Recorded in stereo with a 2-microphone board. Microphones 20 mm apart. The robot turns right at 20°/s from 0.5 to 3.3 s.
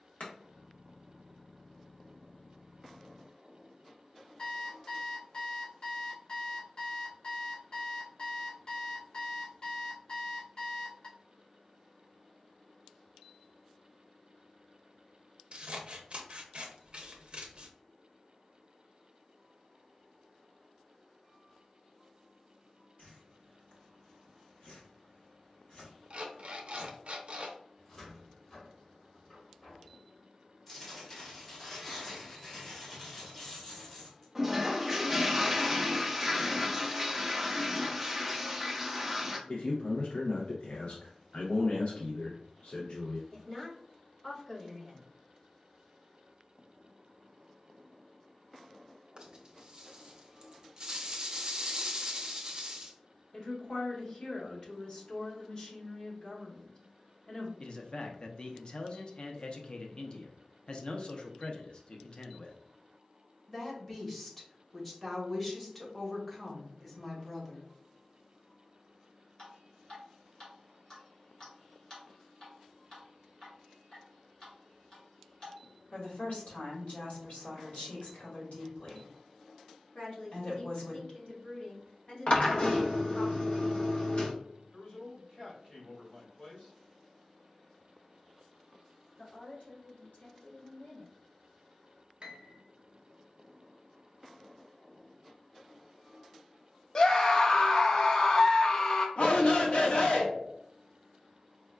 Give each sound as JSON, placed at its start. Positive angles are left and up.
{"t": 0.2, "sound": "chopping", "side_deg": 90, "distance_m": 1.1}
{"t": 4.4, "sound": "an alarm clock", "side_deg": 45, "distance_m": 0.6}
{"t": 15.5, "sound": "scissors", "side_deg": -45, "distance_m": 0.6}
{"t": 23.0, "sound": "a whoosh", "side_deg": 60, "distance_m": 1.0}
{"t": 26.1, "sound": "an alarm clock", "side_deg": -55, "distance_m": 0.5}
{"t": 27.8, "sound": "a cupboard door", "side_deg": 30, "distance_m": 1.6}
{"t": 30.7, "sound": "tearing paper", "side_deg": 20, "distance_m": 1.6}
{"t": 34.4, "sound": "a toilet flushing", "side_deg": -5, "distance_m": 0.5}
{"t": 39.5, "sound": "a man speaking", "side_deg": 60, "distance_m": 0.5}
{"t": 43.3, "sound": "a woman speaking", "side_deg": 35, "distance_m": 1.7}
{"t": 49.2, "sound": "a rattle", "side_deg": -35, "distance_m": 0.6}
{"t": 53.3, "sound": "a woman speaking", "side_deg": 40, "distance_m": 1.2}
{"t": 57.6, "sound": "a man speaking", "side_deg": 40, "distance_m": 0.6}
{"t": 63.5, "sound": "a woman speaking", "side_deg": 15, "distance_m": 1.1}
{"t": 69.4, "sound": "dripping", "side_deg": 35, "distance_m": 1.8}
{"t": 75.9, "sound": "a woman speaking", "side_deg": 70, "distance_m": 1.7}
{"t": 80.0, "sound": "a woman speaking", "side_deg": 40, "distance_m": 1.5}
{"t": 82.3, "sound": "a drill", "side_deg": 60, "distance_m": 0.9}
{"t": 84.7, "sound": "a man speaking", "side_deg": 50, "distance_m": 2.0}
{"t": 89.2, "sound": "a woman speaking", "side_deg": 85, "distance_m": 1.1}
{"t": 92.2, "sound": "a piano", "side_deg": -50, "distance_m": 0.6}
{"t": 97.0, "sound": "a scream", "side_deg": 35, "distance_m": 0.6}
{"t": 99.2, "sound": "a shout", "side_deg": 55, "distance_m": 0.7}